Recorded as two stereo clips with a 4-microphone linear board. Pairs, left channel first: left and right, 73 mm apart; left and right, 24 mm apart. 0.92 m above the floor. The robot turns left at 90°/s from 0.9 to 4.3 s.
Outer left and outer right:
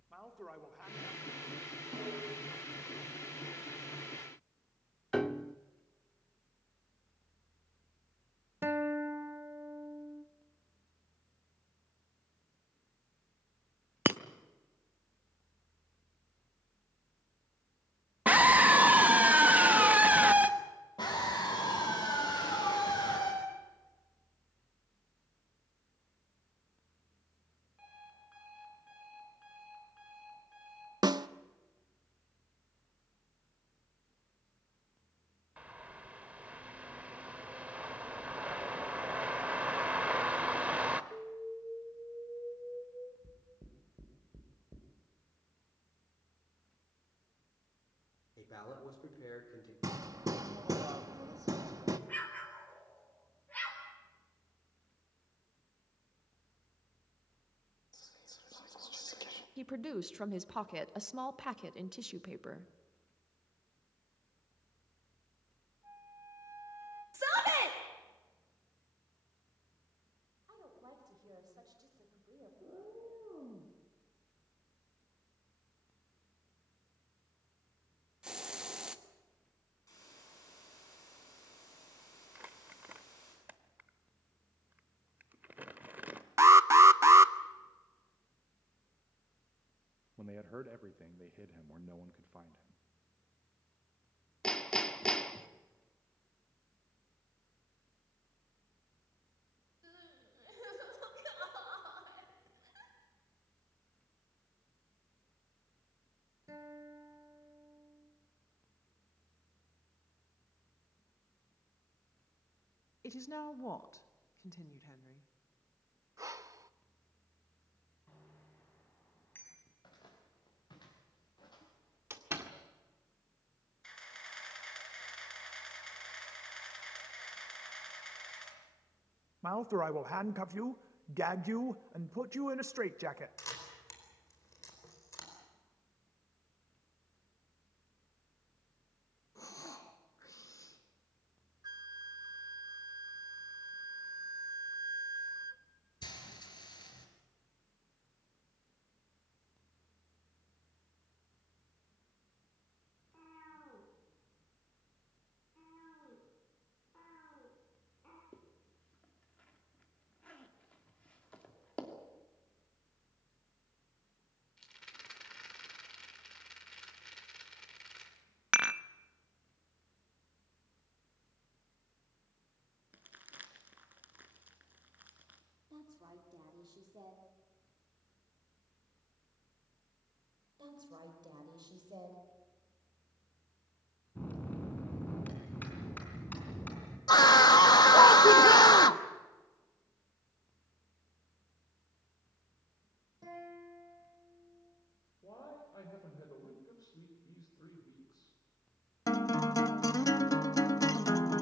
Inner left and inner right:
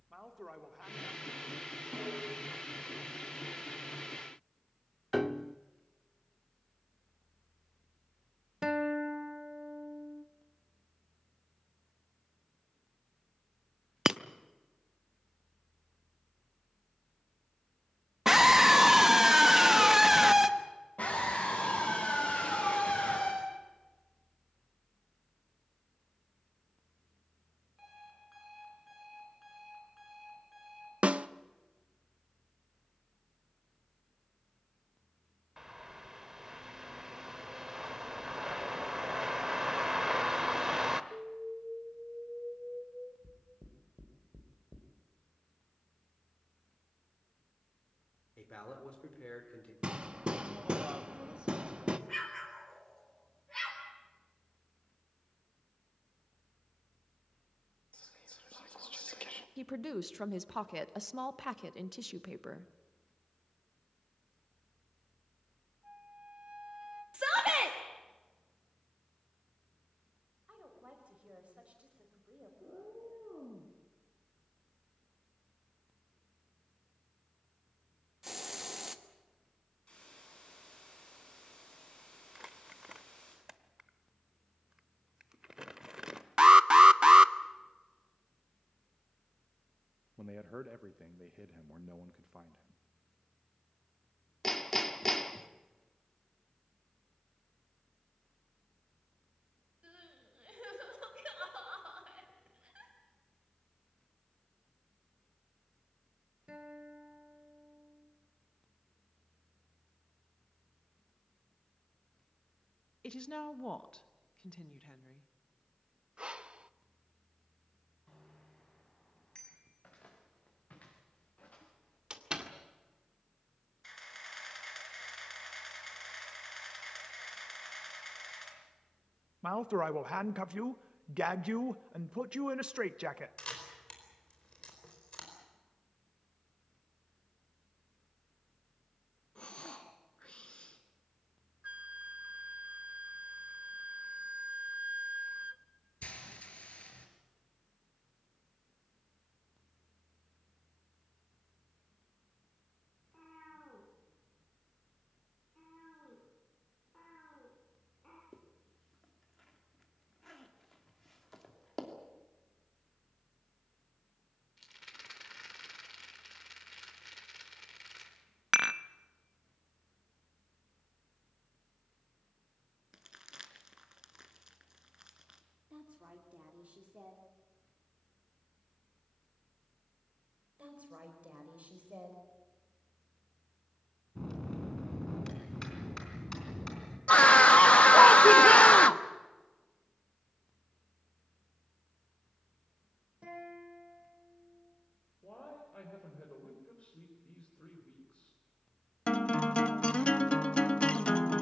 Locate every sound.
0.1 s a woman speaking: straight behind, 2.5 m; by 1.8 s 95° left, 2.5 m
1.9 s a snare drum: 120° right, 8.5 m; by 2.3 s 155° right, 8.5 m
5.1 s a piano: 10° left (ahead or behind), 0.7 m
8.6 s a guitar: 30° right (ahead or behind), 0.8 m
14.1 s breaking glass: 30° right (ahead or behind), 0.6 m
18.2 s a scream: 20° right (ahead or behind), 1.4 m
21.0 s a scream: 80° left, 5.5 m
27.8 s an alarm clock: 15° right (ahead or behind), 5.5 m
31.0 s a snare drum: 65° right (ahead or behind), 0.5 m
35.6 s a bird: 20° right (ahead or behind), 0.9 m
41.1 s an alarm: 5° left (ahead or behind), 3 m
43.2 s knocking: 85° right, 3 m
48.4 s a man speaking: 65° left (ahead or behind), 2.5 m
49.8 s hammering: 50° right (ahead or behind), 1.1 m
52.1 s an explosion: 25° left (ahead or behind), 4 m
57.9 s whispering: 65° left (ahead or behind), 1.6 m
59.6 s a woman speaking: 5° right (ahead or behind), 0.9 m
65.8 s a flute: 40° right (ahead or behind), 4 m
67.1 s a shout: 45° right (ahead or behind), 1.6 m
70.5 s a woman speaking: 60° right (ahead or behind), 5 m
72.6 s a cat meowing: 40° right (ahead or behind), 4 m
78.2 s a hiss: 10° right (ahead or behind), 1.2 m
79.9 s a hiss: 45° left (ahead or behind), 9.5 m
82.3 s crumpling: 25° right (ahead or behind), 0.9 m
86.4 s an alarm: 40° right (ahead or behind), 0.7 m
90.2 s a man speaking: 20° right (ahead or behind), 0.7 m
94.4 s hammering: 10° left (ahead or behind), 1.2 m
99.8 s crying: 55° right (ahead or behind), 4.5 m
106.5 s a guitar: 50° right (ahead or behind), 2.5 m
113.0 s a woman speaking: 40° left (ahead or behind), 0.9 m
116.2 s breathing: 45° right (ahead or behind), 0.6 m
118.1 s a bicycle bell: 25° left (ahead or behind), 4.5 m
119.7 s footsteps: 80° left, 4.5 m
122.1 s a door slam: 35° right (ahead or behind), 1.9 m
123.8 s a camera shutter: 10° left (ahead or behind), 4 m
129.4 s a woman speaking: 40° right (ahead or behind), 0.6 m
133.4 s a camera shutter: 45° left (ahead or behind), 4.5 m
139.3 s breathing: 45° left (ahead or behind), 1.8 m
141.6 s a flute: 60° right (ahead or behind), 0.6 m
146.0 s frying: 80° left, 3 m
153.0 s a cat meowing: 20° left (ahead or behind), 8 m
158.3 s a zipper: 15° left (ahead or behind), 2.5 m
164.6 s a rattle: 10° left (ahead or behind), 2.5 m
168.5 s dishes clattering: 15° right (ahead or behind), 0.5 m
172.9 s crumpling: 25° right (ahead or behind), 1.7 m
175.7 s a woman speaking: 70° right (ahead or behind), 3 m
180.6 s a woman speaking: 80° right, 5 m
184.2 s a bell: 25° left (ahead or behind), 4 m
187.1 s a scream: 65° left (ahead or behind), 1.0 m
193.2 s a guitar: 60° right (ahead or behind), 10 m
195.2 s a man speaking: 60° left (ahead or behind), 4 m
199.1 s a guitar: 50° left (ahead or behind), 0.6 m